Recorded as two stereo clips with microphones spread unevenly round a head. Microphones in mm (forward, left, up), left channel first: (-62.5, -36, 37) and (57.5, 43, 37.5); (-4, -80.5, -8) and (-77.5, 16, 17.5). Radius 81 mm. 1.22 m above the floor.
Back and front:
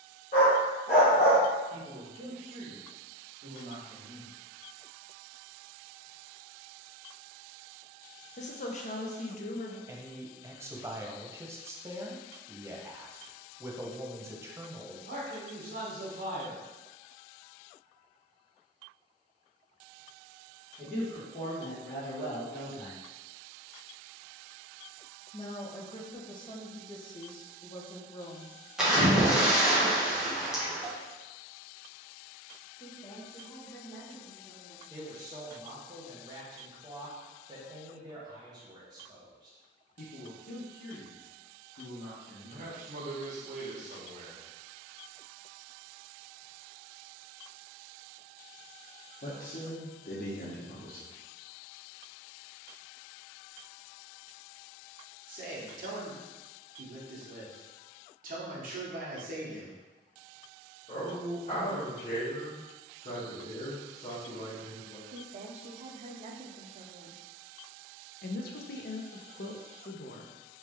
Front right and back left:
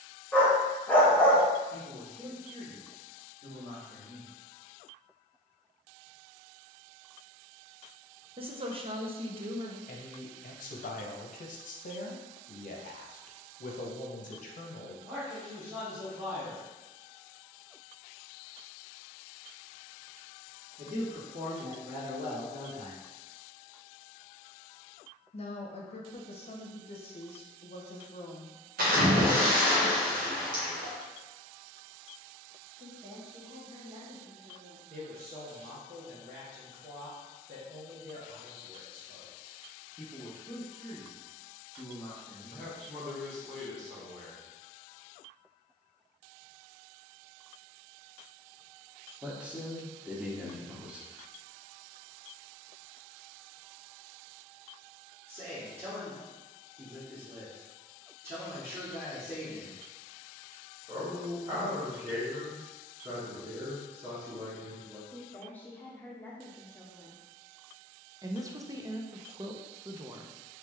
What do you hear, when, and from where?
0.3 s a dog barking: 140° right, 1.1 m
1.7 s a man speaking: 75° left, 1.4 m
8.4 s a woman speaking: 175° left, 0.7 m
9.9 s a man speaking: 40° right, 0.7 m
15.1 s a man speaking: 40° left, 1.5 m
20.8 s a man speaking: 145° left, 1.6 m
25.3 s a woman speaking: 85° right, 0.8 m
28.8 s a splash: 120° left, 1.3 m
32.8 s a woman speaking: 170° left, 0.9 m
34.9 s a man speaking: 90° left, 1.0 m
40.0 s a man speaking: 150° right, 1.0 m
42.5 s a man speaking: 60° left, 1.4 m
49.2 s a man speaking: 145° right, 1.3 m
55.3 s a man speaking: 45° left, 1.2 m
60.9 s a man speaking: straight behind, 1.6 m
65.1 s a woman speaking: 10° left, 0.6 m
68.2 s a woman speaking: 170° right, 0.6 m